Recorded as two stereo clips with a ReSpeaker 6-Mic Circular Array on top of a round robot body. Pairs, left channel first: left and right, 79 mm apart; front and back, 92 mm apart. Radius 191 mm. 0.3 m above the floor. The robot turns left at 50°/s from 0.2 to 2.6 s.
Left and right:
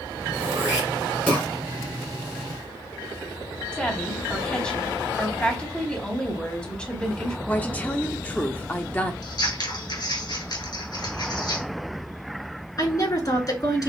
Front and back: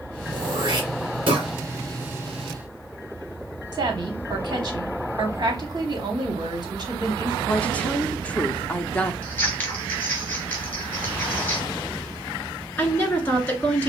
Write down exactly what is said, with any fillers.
Savvy or catchy are practically the only words which have been in- Why, to tell you the truth, I don't. I never thought that going to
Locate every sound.
0.3 s throat clearing: 145° right, 2.5 m; by 1.5 s 155° left, 2.5 m
3.7 s a woman speaking: 160° left, 1.4 m
7.5 s a woman speaking: 55° left, 0.9 m
9.2 s scissors: 70° left, 2.5 m
12.8 s a woman speaking: 70° left, 2 m